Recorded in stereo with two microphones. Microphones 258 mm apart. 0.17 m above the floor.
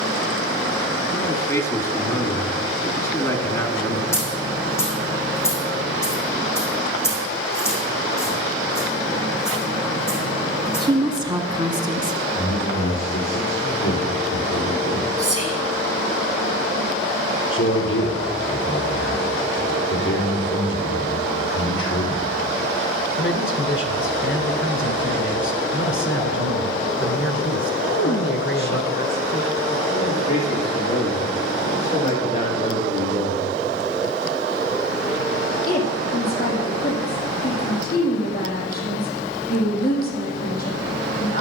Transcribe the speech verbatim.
Face was familiar. It's like an animal. He must have Constance. See. So are you. Under these conditions, man becomes in Phoenix, not a savage animal, but a mere beast. Only a great level. Face was familiar. Like that if, in spite of the clicks, he continued with that actions, he would lose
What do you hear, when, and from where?
1.1 s a man speaking: 10° left (ahead or behind), 1.7 m
4.1 s a dropped coin: 10° left (ahead or behind), 4.5 m
10.8 s a woman speaking: 15° right (ahead or behind), 1.1 m
12.3 s a man speaking: 55° left (ahead or behind), 4 m
15.2 s whispering: 65° left (ahead or behind), 4.5 m
17.5 s a man speaking: 55° left (ahead or behind), 3 m
23.2 s a man speaking: 55° left (ahead or behind), 1.7 m
27.8 s a woman speaking: 40° left (ahead or behind), 1.6 m
29.9 s a man speaking: 25° left (ahead or behind), 7.5 m
35.7 s a woman speaking: 35° left (ahead or behind), 5.5 m